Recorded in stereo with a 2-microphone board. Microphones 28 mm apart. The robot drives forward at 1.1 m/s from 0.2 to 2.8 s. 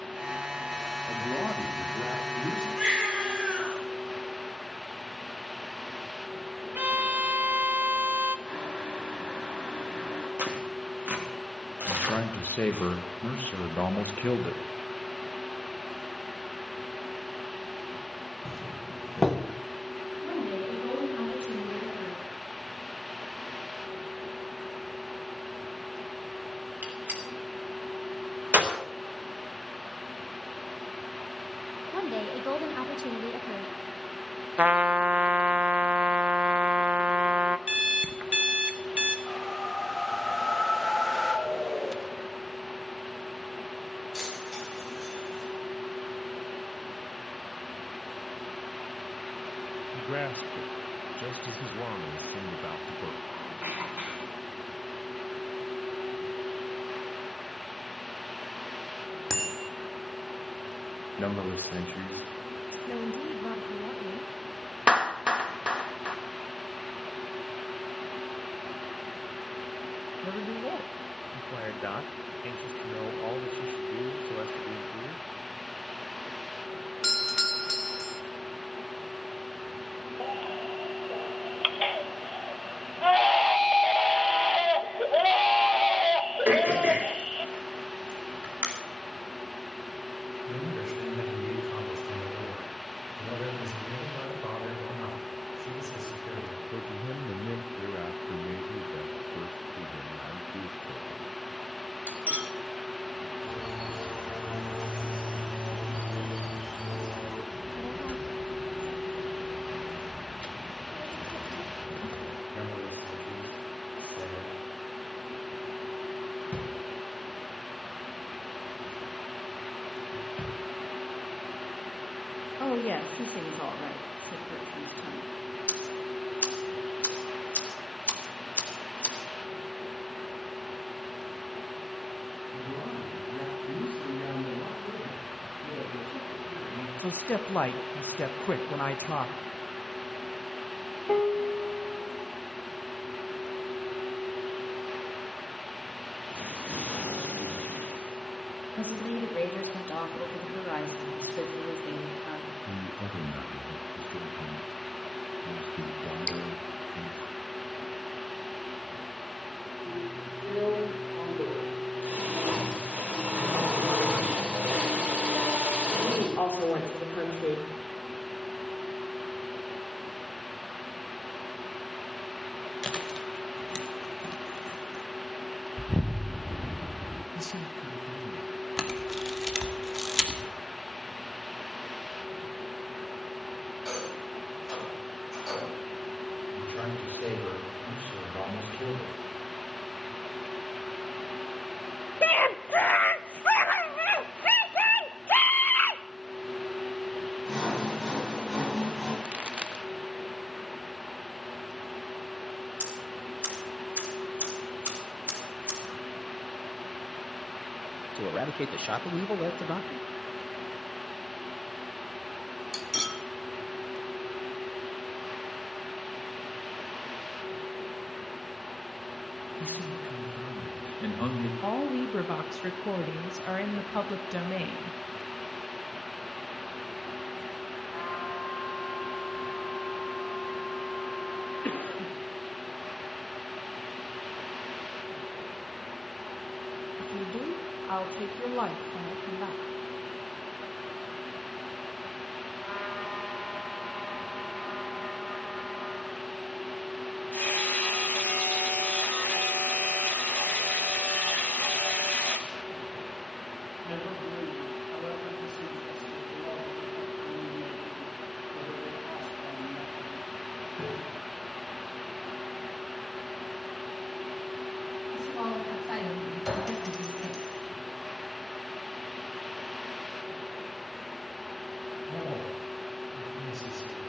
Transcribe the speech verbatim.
Trying to save her, Mercer had almost killed it. One day, a golden opportunity occurred. He grasped it, just as his lungs seemed about to burst. Numberless centuries. No, indeed, not if you want me. Never do what? Inquired Dot, anxious to know all that she should do so as to be improved. So to him the nymph hereafter made her death first to him and to his children. Numberless centuries, sad. Oh yes, he sings all right, said Gertrude's tongue. So step light and step quick when I talk. Presently the raiders went off over the horizon as swiftly as they would come. The other matter that disturbed him was the dire income. Still on board. We also went to the country. The sea could have been right. In trying to save her, Mercer had almost killed it. To eradicate the shopping evil, that's the doctor? All LibriVox recordings are in the public domain. If you do, I'll take your life when I come back. Never believe, however disinterested the love of the upcoming may be, whether they ask one nothing. Visual Verteilung vergessen Sie nicht. Oh, if necessary.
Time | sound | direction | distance
1.1 | a man speaking | 45° right (ahead or behind) | 2.5 m
2.8 | a baby crying | 25° right (ahead or behind) | 9.5 m
6.8 | a violin | 70° right (ahead or behind) | 0.7 m
8.5 | boiling | 50° right (ahead or behind) | 4 m
10.4 | tearing paper | 75° right (ahead or behind) | 3 m
11.9 | a man speaking | 70° left (ahead or behind) | 1.4 m
18.4 | a doorbell | 5° right (ahead or behind) | 1.6 m
20.2 | a woman speaking | 50° right (ahead or behind) | 9 m
26.8 | a gunshot | 85° right | 3.5 m
31.9 | a woman speaking | 35° right (ahead or behind) | 1.1 m
34.6 | a trumpet | 50° right (ahead or behind) | 0.6 m
37.7 | an alarm clock | 45° right (ahead or behind) | 0.7 m
39.3 | a whoosh | 20° left (ahead or behind) | 1.2 m
44.1 | keys jangling | centre (ahead or behind) | 6 m
49.9 | a man speaking | 50° left (ahead or behind) | 0.7 m
53.2 | a squeak | 70° right (ahead or behind) | 3 m
59.3 | a bicycle bell | 10° left (ahead or behind) | 2.5 m
61.2 | a man speaking | 75° left (ahead or behind) | 1.5 m
62.9 | a woman speaking | 65° left (ahead or behind) | 1.1 m
64.9 | a clap | 35° right (ahead or behind) | 1.5 m
70.2 | a man speaking | 60° left (ahead or behind) | 0.7 m
77.0 | a doorbell | centre (ahead or behind) | 1.0 m
80.2 | a baby crying | centre (ahead or behind) | 0.9 m
86.5 | throat clearing | 70° right (ahead or behind) | 5 m
90.5 | a man speaking | 10° left (ahead or behind) | 5.5 m
96.7 | a man speaking | 40° left (ahead or behind) | 0.6 m
102.1 | cutlery clinking | 60° right (ahead or behind) | 1.5 m
103.4 | a bird | 25° right (ahead or behind) | 9.5 m
107.5 | a child speaking | 40° left (ahead or behind) | 0.6 m
112.5 | a man speaking | 55° left (ahead or behind) | 5 m
116.5 | a drawer | 60° right (ahead or behind) | 4.5 m
122.6 | a woman speaking | 60° left (ahead or behind) | 1.7 m
125.7 | ticking | 75° left (ahead or behind) | 1.7 m
132.5 | a man speaking | 35° right (ahead or behind) | 9 m
137.0 | a man speaking | 75° left (ahead or behind) | 1.0 m
141.1 | a piano | 35° left (ahead or behind) | 1.2 m
146.3 | an explosion | 75° left (ahead or behind) | 1.9 m
148.8 | a woman speaking | 70° left (ahead or behind) | 2.5 m
152.7 | a man speaking | 60° right (ahead or behind) | 1.1 m
156.3 | dripping | 35° left (ahead or behind) | 0.8 m
159.8 | a drill | 65° right (ahead or behind) | 4.5 m
166.0 | a woman speaking | 75° left (ahead or behind) | 4 m
172.8 | chewing | 25° left (ahead or behind) | 1.7 m
175.8 | an explosion | 65° right (ahead or behind) | 0.5 m
177.3 | a man speaking | 5° left (ahead or behind) | 1.2 m
178.8 | a camera shutter | 20° right (ahead or behind) | 2 m
183.8 | a rattle | centre (ahead or behind) | 10 m
186.5 | a man speaking | 60° left (ahead or behind) | 4.5 m
192.2 | a scream | 65° left (ahead or behind) | 0.7 m
197.5 | sawing | 25° right (ahead or behind) | 8 m
199.2 | a pop | 45° right (ahead or behind) | 0.8 m
202.8 | ticking | 85° right | 3.5 m
208.2 | a man speaking | 35° right (ahead or behind) | 0.8 m
212.7 | cutlery clinking | 5° right (ahead or behind) | 1.0 m
219.6 | a man speaking | 65° left (ahead or behind) | 1.9 m
221.6 | a woman speaking | 15° left (ahead or behind) | 0.9 m
227.9 | a trumpet | 65° left (ahead or behind) | 5 m
231.6 | a cough | 80° left | 2 m
237.0 | a woman speaking | 45° right (ahead or behind) | 1.5 m
242.6 | a trumpet | 25° left (ahead or behind) | 5 m
247.3 | hammering | 55° left (ahead or behind) | 1.3 m
253.8 | a man speaking | 25° left (ahead or behind) | 4.5 m
260.8 | a piano | 55° right (ahead or behind) | 5.5 m
265.1 | a woman speaking | 30° right (ahead or behind) | 10 m
266.4 | a clink | 20° right (ahead or behind) | 4 m
272.1 | a man speaking | 15° right (ahead or behind) | 8 m